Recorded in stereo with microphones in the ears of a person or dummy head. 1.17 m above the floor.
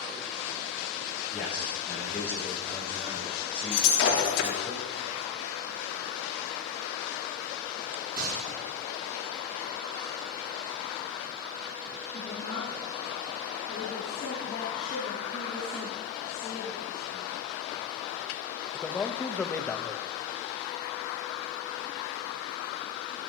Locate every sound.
1.3 s a man speaking: 5° left (ahead or behind), 9.5 m
3.7 s breaking glass: 60° left (ahead or behind), 5 m
8.2 s a gunshot: 50° right (ahead or behind), 8 m
12.1 s a woman speaking: 30° left (ahead or behind), 10 m
18.7 s a man speaking: 5° left (ahead or behind), 1.1 m